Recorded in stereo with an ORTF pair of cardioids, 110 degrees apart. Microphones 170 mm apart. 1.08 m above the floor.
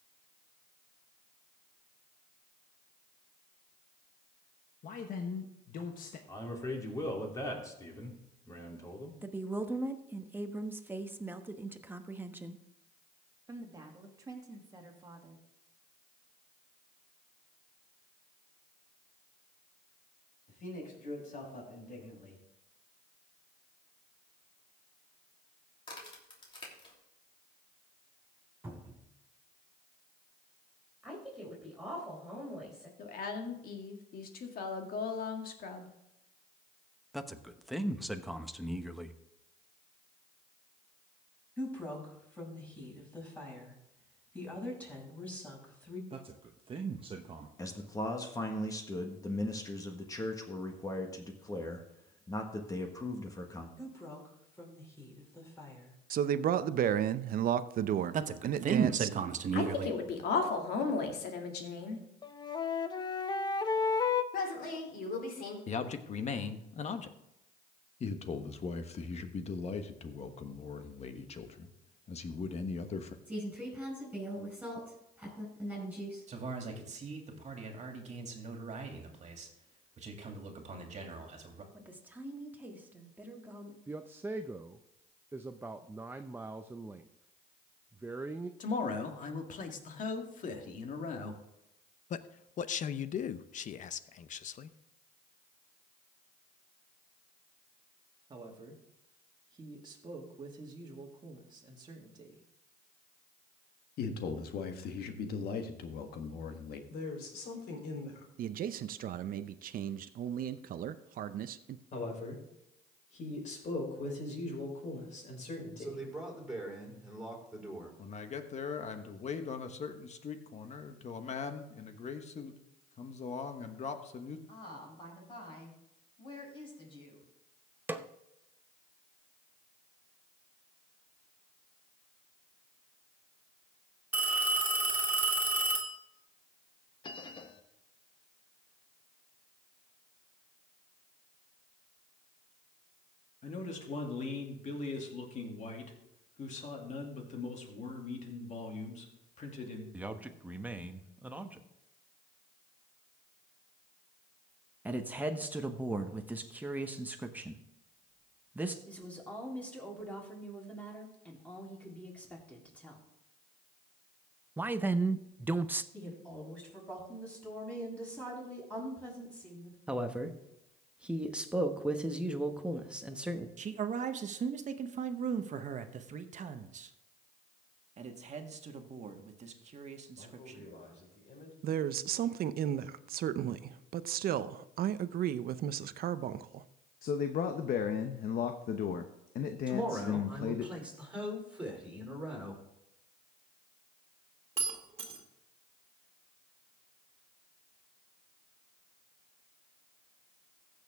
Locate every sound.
4.8 s a man speaking: 55° left, 1.2 m
6.3 s a man speaking: 20° left, 3 m
9.2 s a woman speaking: 10° right, 1.1 m
13.5 s a woman speaking: 20° right, 2.5 m
20.5 s a man speaking: 45° left, 6 m
25.9 s a crack: 30° left, 3 m
28.6 s a cupboard door: 10° right, 4 m
31.0 s a woman speaking: 5° right, 4 m
33.0 s a woman speaking: 55° left, 2.0 m
37.1 s a man speaking: straight ahead, 1.0 m
41.6 s a woman speaking: 10° left, 6 m
46.1 s a man speaking: 30° right, 1.0 m
47.6 s a man speaking: 20° left, 1.5 m
53.8 s a woman speaking: 15° left, 4.5 m
56.1 s a man speaking: 55° right, 0.7 m
58.1 s a man speaking: 45° right, 1.0 m
59.5 s a woman speaking: 70° left, 2.5 m
62.2 s a flute: 25° left, 0.7 m
64.3 s a woman speaking: 55° left, 3.5 m
65.7 s a man speaking: 40° left, 1.1 m
68.0 s a man speaking: 40° left, 1.3 m
73.2 s a woman speaking: 10° right, 5 m
76.3 s a man speaking: 40° right, 2.5 m
81.7 s a woman speaking: 10° right, 1.9 m
83.9 s a man speaking: 15° right, 0.5 m
88.6 s a man speaking: 45° left, 1.7 m
92.1 s a man speaking: 45° left, 0.7 m
98.3 s a man speaking: 25° right, 2 m
104.0 s a man speaking: 65° left, 1.5 m
106.9 s a woman speaking: 70° left, 3.5 m
108.4 s a man speaking: 55° right, 0.6 m
111.9 s a man speaking: 45° left, 5.5 m
115.8 s a man speaking: 5° right, 4.5 m
118.0 s a man speaking: 40° left, 1.3 m
124.5 s a woman speaking: 30° left, 6.5 m
127.9 s a snare drum: 10° right, 0.7 m
134.1 s a phone ringing: 10° right, 2 m
137.0 s a bell: 30° left, 1.0 m
143.4 s a man speaking: 45° left, 2.5 m
149.9 s a man speaking: 10° right, 1.1 m
154.8 s a man speaking: 10° right, 0.9 m
158.8 s a woman speaking: 10° left, 3.5 m
164.6 s a man speaking: 10° right, 0.5 m
165.9 s a woman speaking: 5° left, 6.5 m
169.9 s a man speaking: 5° right, 1.1 m
173.6 s a man speaking: 45° right, 1.0 m
178.0 s a man speaking: 40° right, 1.5 m
180.2 s a man speaking: 45° left, 5 m
181.6 s a woman speaking: 60° right, 0.7 m
187.0 s a man speaking: 55° left, 0.8 m
189.7 s a man speaking: 10° right, 4 m
194.6 s breaking glass: 35° right, 2 m